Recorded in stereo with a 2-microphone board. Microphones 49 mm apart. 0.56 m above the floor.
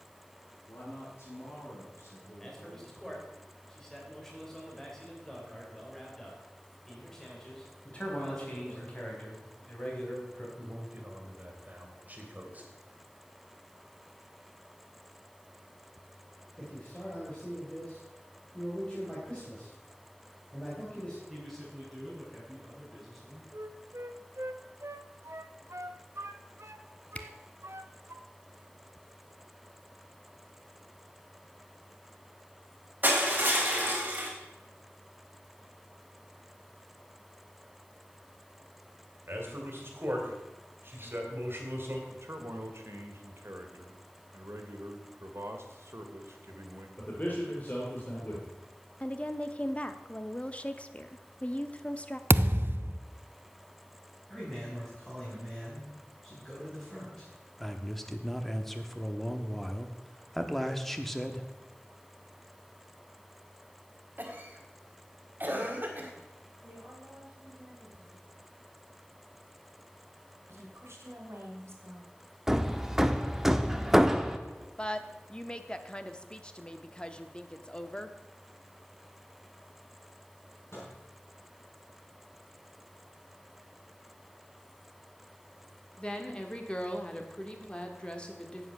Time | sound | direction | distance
0.7 | a man speaking | 65° left (ahead or behind) | 6.5 m
2.4 | a man speaking | 10° left (ahead or behind) | 3 m
7.8 | a man speaking | 25° left (ahead or behind) | 3.5 m
10.6 | a man speaking | 35° right (ahead or behind) | 2 m
16.6 | a man speaking | 20° left (ahead or behind) | 3 m
21.3 | a man speaking | centre (ahead or behind) | 4.5 m
23.5 | a flute | 75° right (ahead or behind) | 0.7 m
27.1 | a camera shutter | 30° left (ahead or behind) | 0.8 m
33.0 | crushing | 35° right (ahead or behind) | 2.5 m
39.3 | a man speaking | 55° right (ahead or behind) | 2.5 m
42.1 | a man speaking | 65° right (ahead or behind) | 1.6 m
47.0 | a man speaking | 40° left (ahead or behind) | 2 m
49.0 | a woman speaking | 25° left (ahead or behind) | 0.7 m
52.3 | a thud | 50° right (ahead or behind) | 0.6 m
54.3 | a man speaking | 15° left (ahead or behind) | 4 m
57.6 | a man speaking | 5° left (ahead or behind) | 0.9 m
64.2 | a cough | 45° right (ahead or behind) | 1.7 m
66.6 | a woman speaking | 25° right (ahead or behind) | 3 m
70.5 | a woman speaking | 65° right (ahead or behind) | 2.5 m
72.5 | hammering | 10° right (ahead or behind) | 0.7 m
74.8 | a woman speaking | 20° left (ahead or behind) | 0.8 m
80.7 | a microwave | 70° left (ahead or behind) | 6 m
86.0 | a woman speaking | 20° left (ahead or behind) | 1.4 m